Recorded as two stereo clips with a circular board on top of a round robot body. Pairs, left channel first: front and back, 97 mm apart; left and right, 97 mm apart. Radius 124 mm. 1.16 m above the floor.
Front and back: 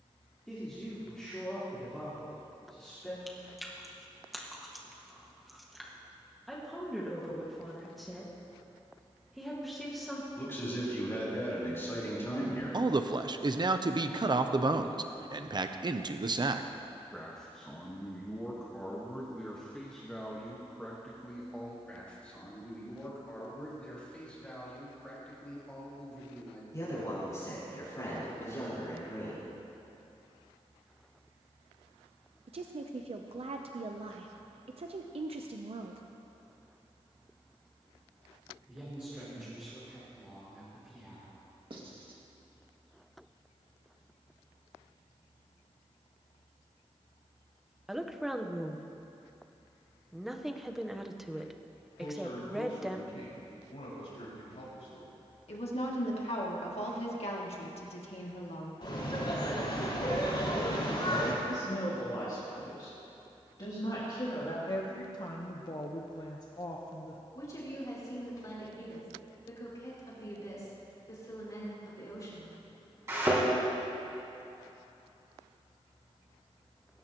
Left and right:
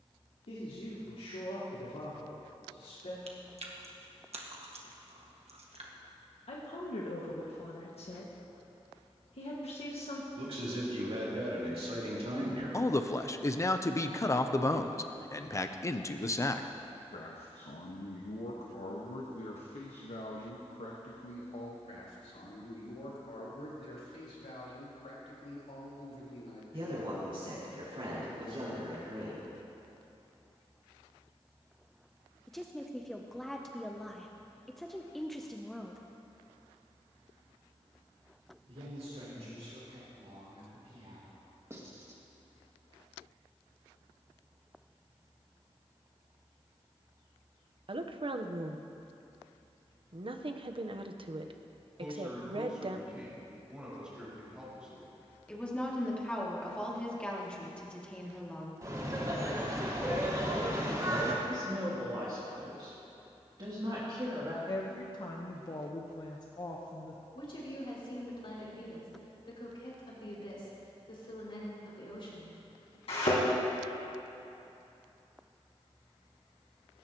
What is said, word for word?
It is used to shore up the embargo as a step. I pondered over what Fawn had said. He had received some... Looks as if you have had an exciting time here. All the flesh is now to be cut off the bones and packed into the sack. Rashes on New York are worth their face value. Practically all rashes on New York are worth their face value practically all over the United States. The other one was sick. Your friend was younger and green. It just makes me feel glad to be alive. It's such an interesting world. The young strangers were kept long at the piano. I looked around the room. Nothing had been added to it, except red damp. One of us here can help us with it. It was not in the power of all his gallantry to detain her long. He's noble, I suppose. Does not care about... Every time the ball would glance off from the... Which of you has seen the planet Venus, the coquette of the abyss, the Sillimene of the ocean?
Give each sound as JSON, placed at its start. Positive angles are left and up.
{"t": 0.5, "sound": "a man speaking", "azimuth_deg": 85, "distance_m": 4.5}
{"t": 3.3, "sound": "chewing", "azimuth_deg": -90, "distance_m": 1.9}
{"t": 6.5, "sound": "a woman speaking", "azimuth_deg": 90, "distance_m": 2.0}
{"t": 10.4, "sound": "a man speaking", "azimuth_deg": -65, "distance_m": 4.0}
{"t": 12.7, "sound": "a man speaking", "azimuth_deg": 145, "distance_m": 0.7}
{"t": 17.1, "sound": "a man speaking", "azimuth_deg": 85, "distance_m": 1.6}
{"t": 21.9, "sound": "a man speaking", "azimuth_deg": 80, "distance_m": 4.5}
{"t": 26.7, "sound": "a man speaking", "azimuth_deg": -55, "distance_m": 6.0}
{"t": 32.5, "sound": "a woman speaking", "azimuth_deg": 180, "distance_m": 0.8}
{"t": 38.7, "sound": "a man speaking", "azimuth_deg": -105, "distance_m": 6.0}
{"t": 41.7, "sound": "writing", "azimuth_deg": -150, "distance_m": 2.0}
{"t": 47.9, "sound": "a woman speaking", "azimuth_deg": -95, "distance_m": 1.1}
{"t": 52.0, "sound": "a man speaking", "azimuth_deg": -10, "distance_m": 5.5}
{"t": 55.5, "sound": "a woman speaking", "azimuth_deg": 10, "distance_m": 2.5}
{"t": 58.8, "sound": "laughter", "azimuth_deg": -35, "distance_m": 4.0}
{"t": 61.4, "sound": "a woman speaking", "azimuth_deg": -45, "distance_m": 3.0}
{"t": 64.7, "sound": "a woman speaking", "azimuth_deg": 45, "distance_m": 1.2}
{"t": 67.3, "sound": "a woman speaking", "azimuth_deg": 55, "distance_m": 6.0}
{"t": 73.1, "sound": "a thud", "azimuth_deg": 115, "distance_m": 3.0}